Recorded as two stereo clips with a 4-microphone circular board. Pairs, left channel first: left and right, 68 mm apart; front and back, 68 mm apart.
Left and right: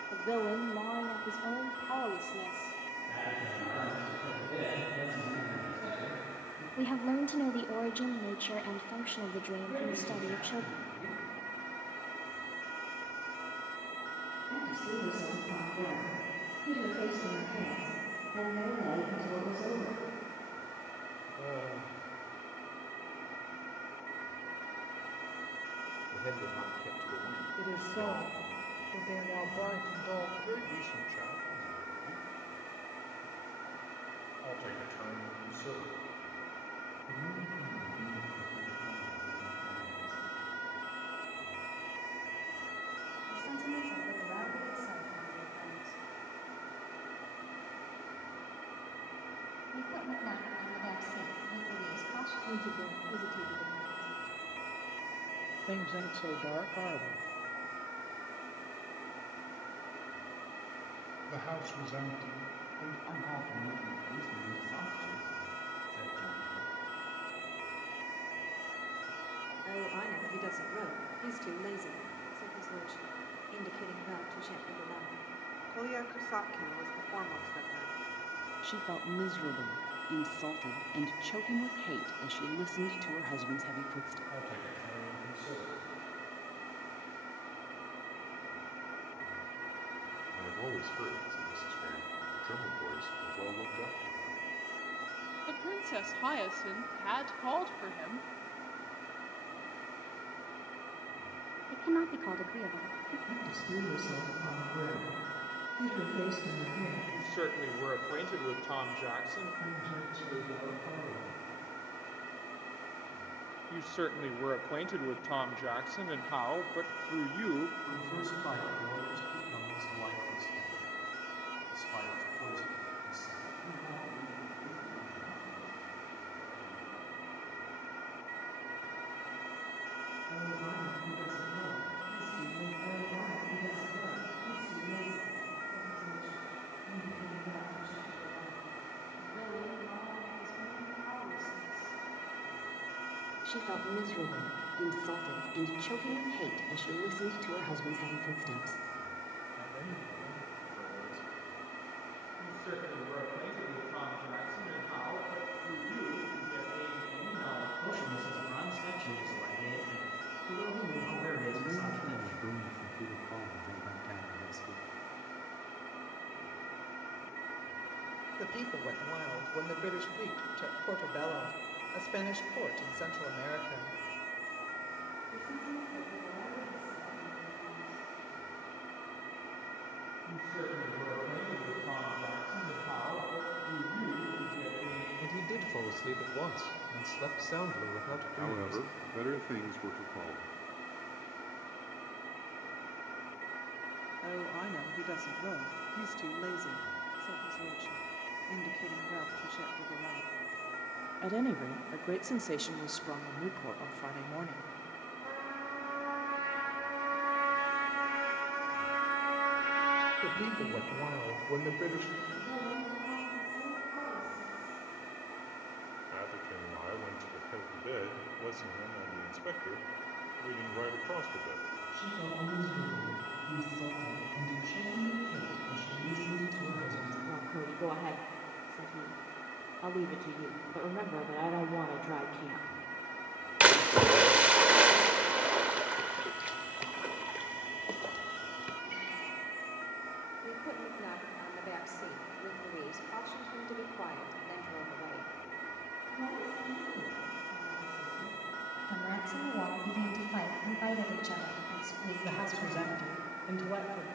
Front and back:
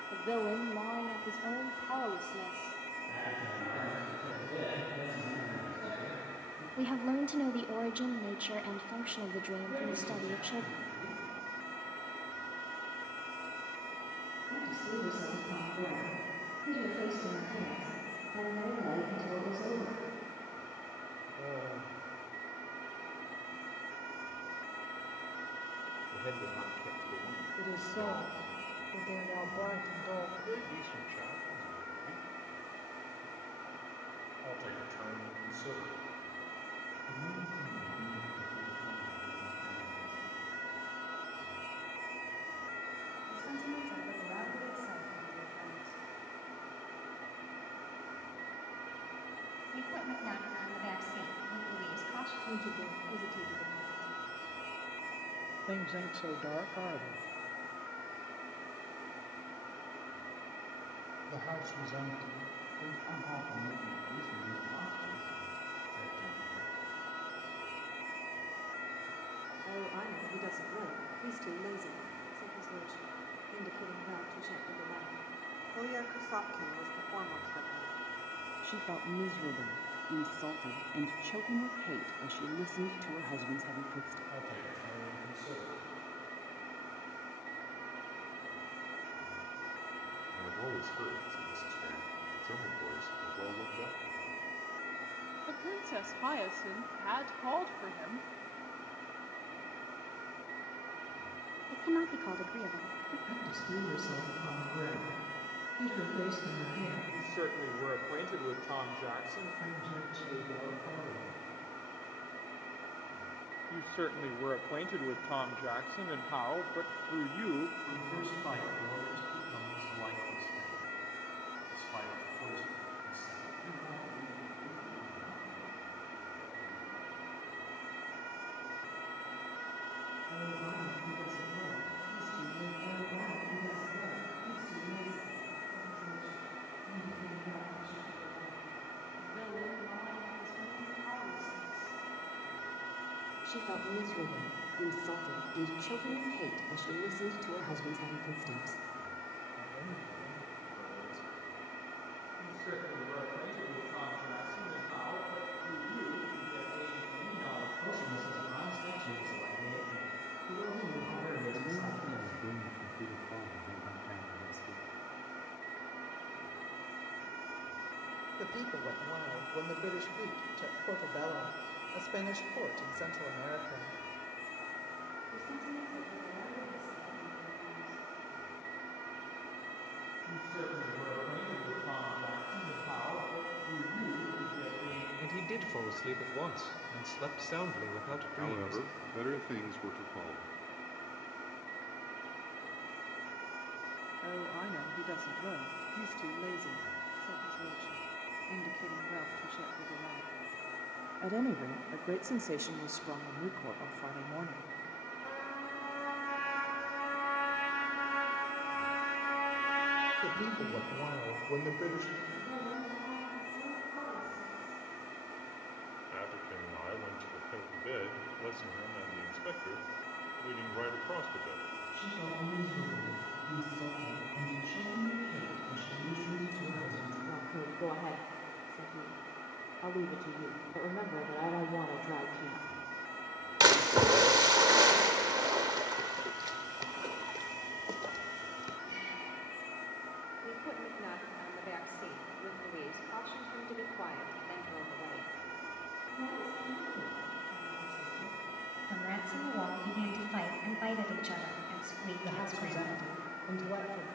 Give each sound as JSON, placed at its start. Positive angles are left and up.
{"t": 0.1, "sound": "a woman speaking", "azimuth_deg": 60, "distance_m": 0.9}
{"t": 3.1, "sound": "a man speaking", "azimuth_deg": -150, "distance_m": 7.5}
{"t": 6.8, "sound": "a woman speaking", "azimuth_deg": 125, "distance_m": 0.8}
{"t": 9.6, "sound": "a man speaking", "azimuth_deg": 165, "distance_m": 9.0}
{"t": 14.5, "sound": "a woman speaking", "azimuth_deg": -160, "distance_m": 9.5}
{"t": 21.4, "sound": "laughter", "azimuth_deg": 160, "distance_m": 2.0}
{"t": 26.1, "sound": "a man speaking", "azimuth_deg": 45, "distance_m": 2.0}
{"t": 27.6, "sound": "a woman speaking", "azimuth_deg": 35, "distance_m": 1.6}
{"t": 30.4, "sound": "a man speaking", "azimuth_deg": -125, "distance_m": 1.4}
{"t": 34.4, "sound": "a man speaking", "azimuth_deg": 135, "distance_m": 3.0}
{"t": 37.1, "sound": "a man speaking", "azimuth_deg": -110, "distance_m": 6.0}
{"t": 43.3, "sound": "a woman speaking", "azimuth_deg": -130, "distance_m": 4.0}
{"t": 49.7, "sound": "a woman speaking", "azimuth_deg": 80, "distance_m": 4.5}
{"t": 52.5, "sound": "a woman speaking", "azimuth_deg": -85, "distance_m": 1.3}
{"t": 55.7, "sound": "a man speaking", "azimuth_deg": 120, "distance_m": 0.7}
{"t": 61.3, "sound": "a man speaking", "azimuth_deg": -170, "distance_m": 2.5}
{"t": 63.1, "sound": "a man speaking", "azimuth_deg": 180, "distance_m": 3.5}
{"t": 69.7, "sound": "a woman speaking", "azimuth_deg": 180, "distance_m": 1.6}
{"t": 75.7, "sound": "a woman speaking", "azimuth_deg": 160, "distance_m": 1.1}
{"t": 78.6, "sound": "a woman speaking", "azimuth_deg": 175, "distance_m": 0.6}
{"t": 84.3, "sound": "a man speaking", "azimuth_deg": -160, "distance_m": 3.5}
{"t": 90.3, "sound": "a man speaking", "azimuth_deg": -155, "distance_m": 1.8}
{"t": 95.5, "sound": "a woman speaking", "azimuth_deg": 160, "distance_m": 0.7}
{"t": 101.7, "sound": "a woman speaking", "azimuth_deg": -130, "distance_m": 0.9}
{"t": 103.3, "sound": "a woman speaking", "azimuth_deg": -100, "distance_m": 5.5}
{"t": 107.1, "sound": "a woman speaking", "azimuth_deg": -175, "distance_m": 1.5}
{"t": 109.6, "sound": "a man speaking", "azimuth_deg": -90, "distance_m": 4.0}
{"t": 113.7, "sound": "a woman speaking", "azimuth_deg": 5, "distance_m": 0.6}
{"t": 117.9, "sound": "a man speaking", "azimuth_deg": 65, "distance_m": 4.0}
{"t": 123.6, "sound": "a man speaking", "azimuth_deg": -125, "distance_m": 7.5}
{"t": 130.3, "sound": "a woman speaking", "azimuth_deg": 140, "distance_m": 7.0}
{"t": 132.8, "sound": "a woman speaking", "azimuth_deg": -160, "distance_m": 8.5}
{"t": 139.2, "sound": "a woman speaking", "azimuth_deg": 85, "distance_m": 5.5}
{"t": 143.4, "sound": "a woman speaking", "azimuth_deg": 15, "distance_m": 1.8}
{"t": 149.6, "sound": "a man speaking", "azimuth_deg": -20, "distance_m": 2.5}
{"t": 152.4, "sound": "a woman speaking", "azimuth_deg": -145, "distance_m": 5.5}
{"t": 157.8, "sound": "a man speaking", "azimuth_deg": -170, "distance_m": 5.0}
{"t": 161.5, "sound": "a man speaking", "azimuth_deg": 10, "distance_m": 1.5}
{"t": 168.4, "sound": "a woman speaking", "azimuth_deg": 165, "distance_m": 1.5}
{"t": 175.3, "sound": "a woman speaking", "azimuth_deg": 160, "distance_m": 9.5}
{"t": 180.3, "sound": "a woman speaking", "azimuth_deg": -115, "distance_m": 3.5}
{"t": 185.2, "sound": "a man speaking", "azimuth_deg": 85, "distance_m": 1.3}
{"t": 188.4, "sound": "a man speaking", "azimuth_deg": -115, "distance_m": 0.9}
{"t": 194.2, "sound": "a woman speaking", "azimuth_deg": 20, "distance_m": 0.7}
{"t": 201.2, "sound": "a woman speaking", "azimuth_deg": 170, "distance_m": 0.7}
{"t": 205.2, "sound": "a trumpet", "azimuth_deg": -70, "distance_m": 5.5}
{"t": 210.2, "sound": "a woman speaking", "azimuth_deg": -40, "distance_m": 1.9}
{"t": 212.3, "sound": "a woman speaking", "azimuth_deg": -175, "distance_m": 6.5}
{"t": 216.1, "sound": "a man speaking", "azimuth_deg": -70, "distance_m": 1.4}
{"t": 221.9, "sound": "a woman speaking", "azimuth_deg": -65, "distance_m": 7.5}
{"t": 227.3, "sound": "a woman speaking", "azimuth_deg": -35, "distance_m": 1.4}
{"t": 233.6, "sound": "a splash", "azimuth_deg": -160, "distance_m": 0.8}
{"t": 238.9, "sound": "a guitar", "azimuth_deg": -155, "distance_m": 6.0}
{"t": 240.4, "sound": "a woman speaking", "azimuth_deg": 55, "distance_m": 1.9}
{"t": 246.1, "sound": "a woman speaking", "azimuth_deg": -135, "distance_m": 6.0}
{"t": 248.9, "sound": "a woman speaking", "azimuth_deg": 105, "distance_m": 3.0}
{"t": 252.2, "sound": "a man speaking", "azimuth_deg": 10, "distance_m": 2.0}